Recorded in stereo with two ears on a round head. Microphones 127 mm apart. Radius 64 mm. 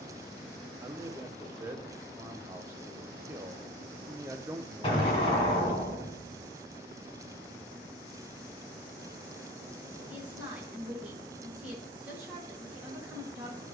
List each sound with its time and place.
0.8 s a man speaking: 20° right (ahead or behind), 0.7 m
4.8 s an explosion: 35° left (ahead or behind), 1.7 m
10.1 s a woman speaking: 10° right (ahead or behind), 2 m